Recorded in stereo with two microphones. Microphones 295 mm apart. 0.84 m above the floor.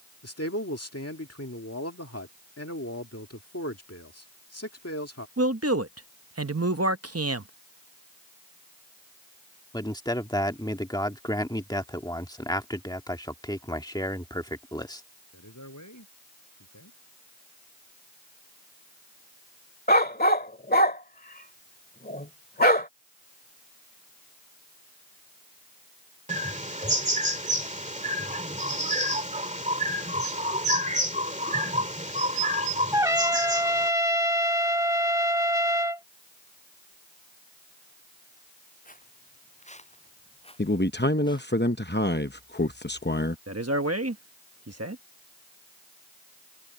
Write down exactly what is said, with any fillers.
The stable will stand between the wall of the hut and a wall built of forage bales, six bales high. We'll do it, and move our camp. But instead of that, may the gods grant me death at once, and after death I shall take my share in perfect bliss. That is our way, you think? It will be time enough for them to hive, quoth the squire. That is our way, he said.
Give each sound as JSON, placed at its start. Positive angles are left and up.
{"t": 0.2, "sound": "a man speaking", "side_deg": 60}
{"t": 5.4, "sound": "a man speaking", "side_deg": -55}
{"t": 9.7, "sound": "a man speaking", "side_deg": 15}
{"t": 15.3, "sound": "a man speaking", "side_deg": 80}
{"t": 19.9, "sound": "a dog barking", "side_deg": 30}
{"t": 26.3, "sound": "a bird", "side_deg": -25}
{"t": 32.9, "sound": "a trumpet", "side_deg": -10}
{"t": 38.9, "sound": "footsteps", "side_deg": 30}
{"t": 40.6, "sound": "a man speaking", "side_deg": 40}
{"t": 43.5, "sound": "a man speaking", "side_deg": -60}